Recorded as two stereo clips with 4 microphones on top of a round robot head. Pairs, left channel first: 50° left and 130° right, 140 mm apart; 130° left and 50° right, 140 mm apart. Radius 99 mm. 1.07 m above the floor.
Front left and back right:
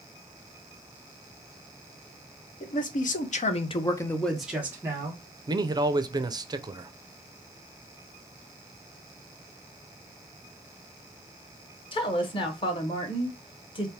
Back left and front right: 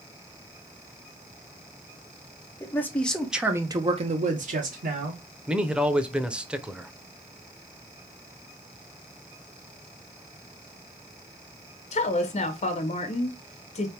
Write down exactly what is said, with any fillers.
It must be so charming to work in the woods just now. Minnie had always been a stickler. Tell us now, Father Martin, did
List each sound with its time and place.
2.6 s a man speaking: 60° left, 1.3 m; by 5.2 s 65° right, 1.5 m
5.5 s a man speaking: 125° right, 0.6 m
11.9 s a woman speaking: 100° left, 1.2 m